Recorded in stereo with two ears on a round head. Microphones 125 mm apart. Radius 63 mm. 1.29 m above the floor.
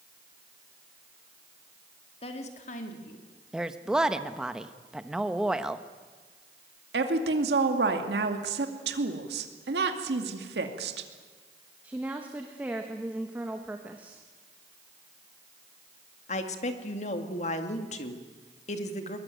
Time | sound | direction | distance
2.2 | a woman speaking | 45° left (ahead or behind) | 2.5 m
3.5 | a woman speaking | 5° right (ahead or behind) | 1.1 m
6.9 | a woman speaking | 85° right | 2.5 m
11.8 | a woman speaking | 10° right (ahead or behind) | 1.3 m
16.3 | a woman speaking | 55° left (ahead or behind) | 2 m